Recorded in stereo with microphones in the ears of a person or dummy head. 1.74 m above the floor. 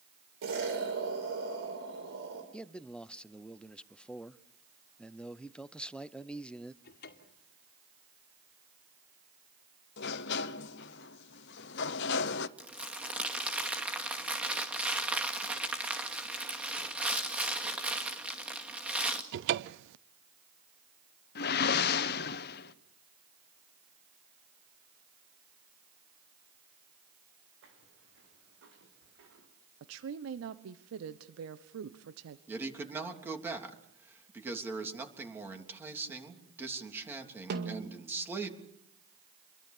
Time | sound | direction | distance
0.4 | an explosion | 70° right (ahead or behind) | 5 m
2.5 | a man speaking | 5° left (ahead or behind) | 0.8 m
6.8 | a cupboard door | 55° left (ahead or behind) | 2 m
10.0 | a sliding door | 65° left (ahead or behind) | 1.1 m
12.6 | crumpling | 5° right (ahead or behind) | 2 m
19.3 | a cupboard door | 70° right (ahead or behind) | 0.7 m
21.4 | a whoosh | 55° left (ahead or behind) | 1.1 m
27.6 | footsteps | 70° right (ahead or behind) | 6.5 m
29.8 | a woman speaking | 80° right | 1.0 m
32.5 | a man speaking | 15° right (ahead or behind) | 3 m
37.5 | a snare drum | 55° right (ahead or behind) | 2 m